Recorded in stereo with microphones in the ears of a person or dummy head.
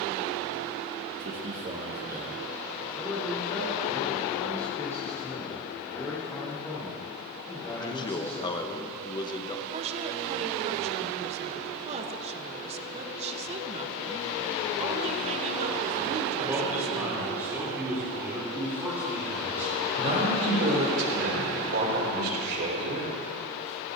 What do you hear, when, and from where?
1.2 s a man speaking: 50° right (ahead or behind), 1.6 m; by 2.5 s 10° right (ahead or behind), 2 m
3.0 s a man speaking: 10° left (ahead or behind), 4 m
7.8 s a man speaking: 25° left (ahead or behind), 1.0 m
9.7 s a woman speaking: 35° right (ahead or behind), 0.9 m
16.4 s a man speaking: 15° right (ahead or behind), 3.5 m
19.9 s a man speaking: 55° right (ahead or behind), 5 m